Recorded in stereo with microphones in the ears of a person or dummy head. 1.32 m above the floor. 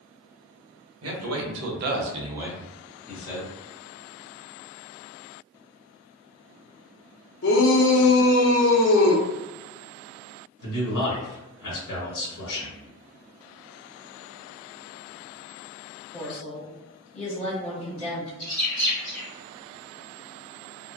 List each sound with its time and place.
1.0 s a man speaking: 80° right, 0.9 m; by 3.5 s 25° left (ahead or behind), 1.1 m
7.4 s a shout: 50° left (ahead or behind), 0.6 m
10.6 s a man speaking: 65° left (ahead or behind), 1.6 m
16.1 s a woman speaking: 35° left (ahead or behind), 1.3 m
18.4 s a bird: 10° left (ahead or behind), 1.3 m